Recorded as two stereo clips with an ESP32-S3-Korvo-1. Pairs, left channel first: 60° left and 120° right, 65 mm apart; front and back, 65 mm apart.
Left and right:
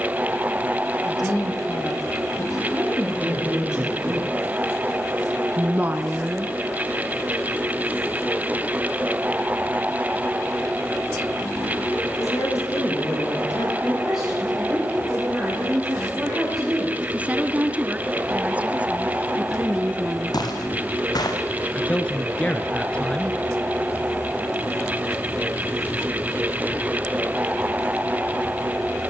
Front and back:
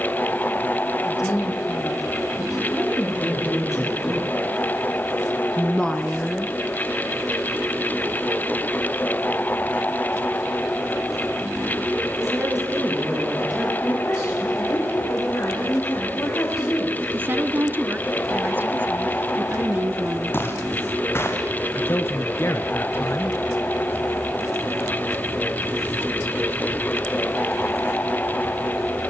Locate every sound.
1.0 s a woman speaking: 35° left, 5 m; by 2.6 s 25° left, 5.5 m
2.7 s a woman speaking: 45° right, 7 m
5.6 s a woman speaking: 70° right, 1.2 m
12.2 s a woman speaking: 95° left, 8.5 m
13.8 s a woman speaking: 35° right, 10 m
17.1 s a woman speaking: 165° right, 1.3 m
20.3 s footsteps: 55° left, 5 m; by 21.4 s 50° left, 4.5 m
21.8 s a man speaking: straight ahead, 1.5 m